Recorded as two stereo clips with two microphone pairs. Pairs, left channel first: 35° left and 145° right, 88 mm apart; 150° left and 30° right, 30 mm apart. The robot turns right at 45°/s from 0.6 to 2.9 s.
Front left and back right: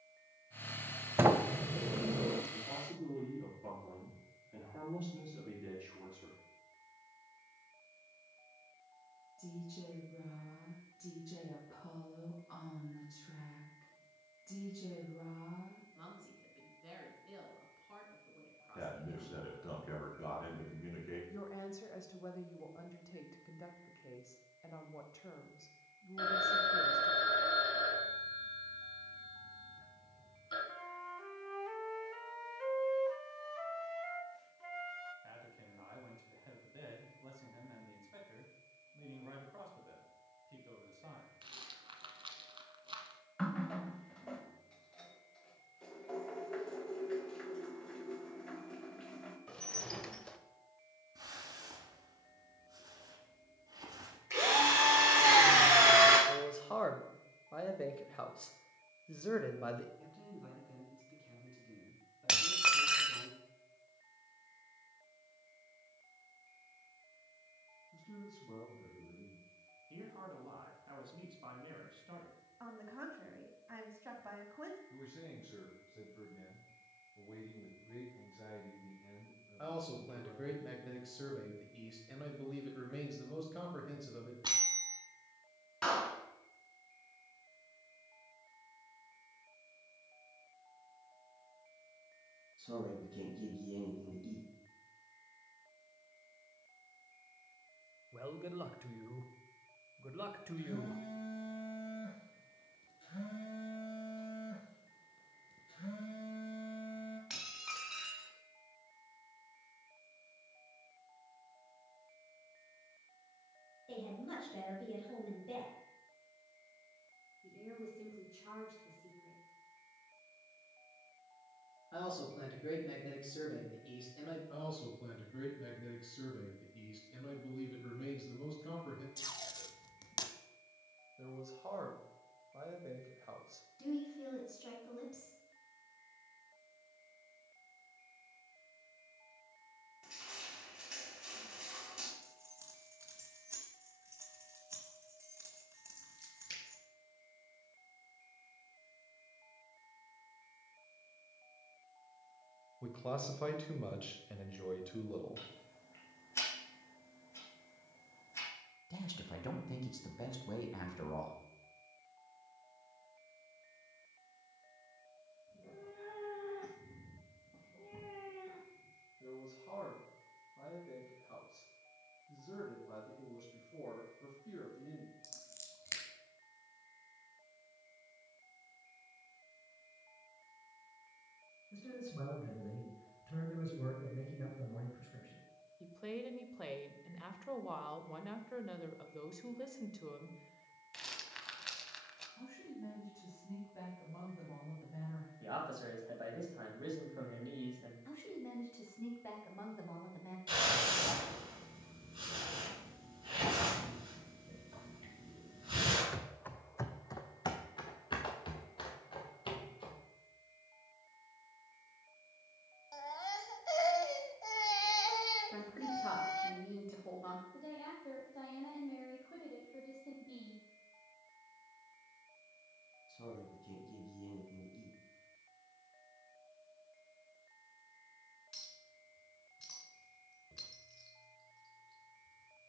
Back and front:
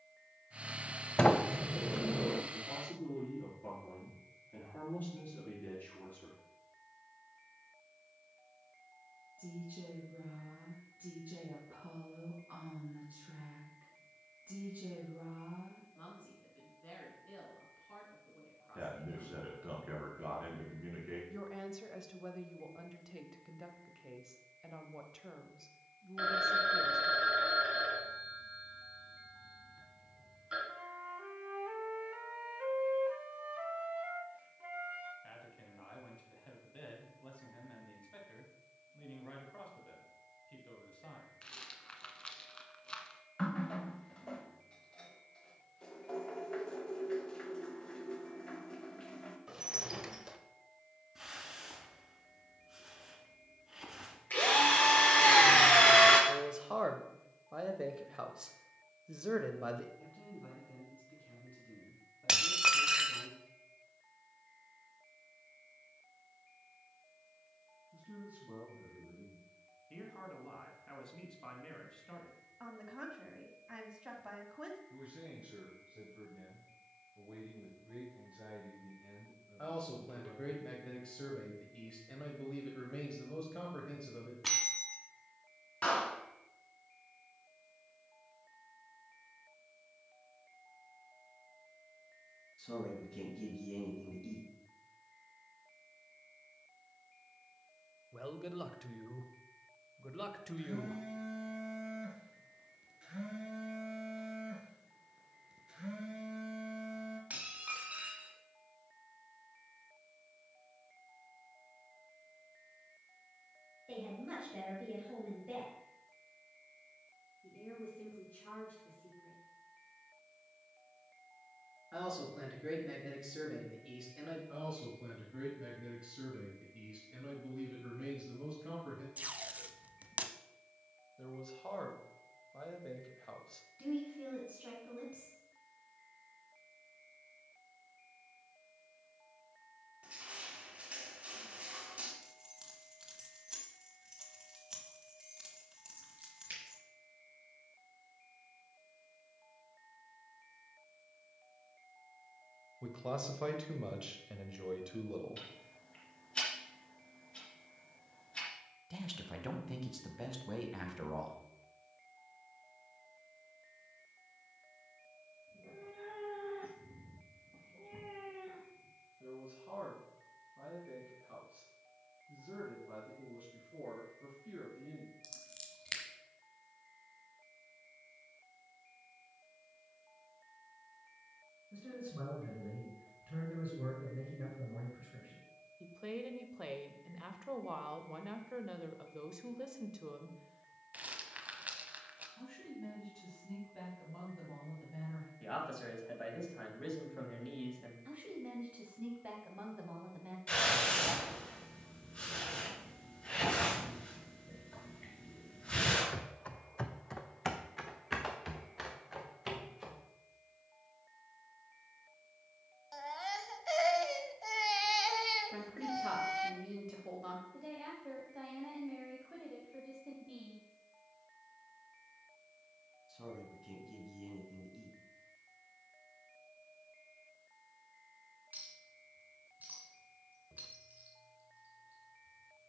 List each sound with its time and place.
1.2 s a sliding door: 170° left, 0.8 m; by 2.4 s 135° right, 0.8 m
2.5 s a man speaking: 125° left, 4.5 m; by 6.4 s 145° left, 4.5 m
9.4 s a woman speaking: 15° right, 2.5 m
15.9 s a woman speaking: 130° left, 4 m
18.8 s a man speaking: 10° right, 3 m
21.3 s a woman speaking: 40° left, 1.1 m
26.2 s a phone ringing: 25° left, 2 m
30.7 s a flute: 55° right, 1.0 m
35.2 s a man speaking: 175° left, 2 m
41.4 s a rattle: 150° right, 1.1 m
43.4 s a running tap: 110° left, 1.1 m
49.5 s dishes clattering: 30° right, 0.7 m
51.1 s a whoosh: 105° right, 1.6 m
54.3 s a drill: 155° left, 4.5 m
56.3 s a man speaking: 25° right, 0.9 m
60.0 s a man speaking: 140° left, 3.5 m
62.3 s dishes clattering: 80° right, 0.6 m
67.9 s a man speaking: 5° right, 3 m
69.9 s a man speaking: 145° right, 2 m
72.6 s a woman speaking: 90° right, 1.7 m
74.9 s a man speaking: 15° right, 2.0 m
79.6 s a man speaking: 125° left, 1.4 m
84.4 s a bell: 130° right, 2.0 m
85.8 s a clap: 115° left, 3.5 m
92.6 s a man speaking: 160° right, 2.5 m
98.1 s a man speaking: 140° right, 0.9 m
100.6 s a phone buzzing: 30° left, 1.7 m
107.3 s dishes clattering: 60° right, 1.8 m
113.9 s a woman speaking: 25° left, 4.5 m
117.4 s a woman speaking: 150° left, 4.5 m
121.9 s a man speaking: 40° left, 4 m
124.5 s a man speaking: 25° left, 4.5 m
129.2 s tape being pulled: straight ahead, 0.6 m
131.2 s a man speaking: 165° right, 1.3 m
133.8 s a woman speaking: 5° right, 3.5 m
140.0 s crushing: 65° right, 2.0 m
142.2 s keys jangling: 95° right, 1.5 m
145.9 s scissors: 5° right, 4 m
152.8 s a man speaking: 20° right, 1.3 m
155.4 s ticking: 95° left, 3 m
158.9 s a man speaking: 45° left, 1.5 m
165.5 s a cat meowing: 15° right, 3 m
169.2 s a man speaking: 10° right, 3 m
175.2 s scissors: 90° left, 1.3 m
181.7 s a man speaking: 25° right, 4.5 m
185.8 s a woman speaking: 45° right, 1.0 m
190.9 s a rattle: 50° right, 1.0 m
192.4 s a woman speaking: 85° left, 2.5 m
195.4 s a man speaking: 155° right, 2.5 m
198.1 s a woman speaking: 20° right, 1.5 m
200.5 s a whoosh: 165° right, 4.5 m
206.1 s running footsteps: 120° left, 0.6 m; by 210.0 s 45° left, 2.5 m
212.9 s a baby crying: 60° left, 0.7 m
215.5 s a woman speaking: 15° left, 1.6 m
217.5 s a woman speaking: 35° left, 1.5 m
223.1 s a man speaking: 45° left, 1.8 m
228.5 s a clink: 45° right, 2.5 m